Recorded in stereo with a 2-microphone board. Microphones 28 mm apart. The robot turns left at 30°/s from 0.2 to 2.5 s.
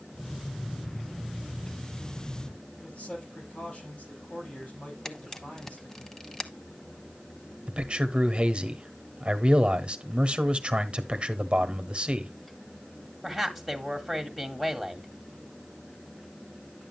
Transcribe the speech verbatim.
With such precautions, the courtiers might take defiance of him. The picture grew hazy. I realized Mercer was trying to picture the bottom of the sea. Perhaps they were afraid of being waylaid.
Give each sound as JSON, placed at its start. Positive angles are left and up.
{"t": 2.8, "sound": "a man speaking", "side_deg": 45, "distance_m": 9.0}
{"t": 5.0, "sound": "a camera shutter", "side_deg": 20, "distance_m": 0.9}
{"t": 7.7, "sound": "a man speaking", "side_deg": -40, "distance_m": 1.1}
{"t": 13.2, "sound": "a woman speaking", "side_deg": 0, "distance_m": 1.9}